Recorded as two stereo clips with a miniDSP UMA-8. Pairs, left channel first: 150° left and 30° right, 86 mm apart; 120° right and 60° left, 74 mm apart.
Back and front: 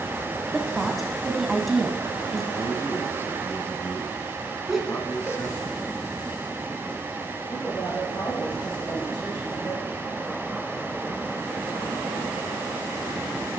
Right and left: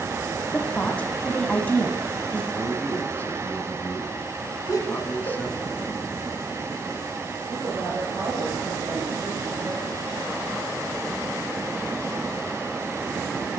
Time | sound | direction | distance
0.5 | a woman speaking | 115° right | 1.3 m
2.5 | a man speaking | 170° right | 1.3 m
4.7 | laughter | 115° right | 2.5 m
7.5 | a woman speaking | 95° left | 5.5 m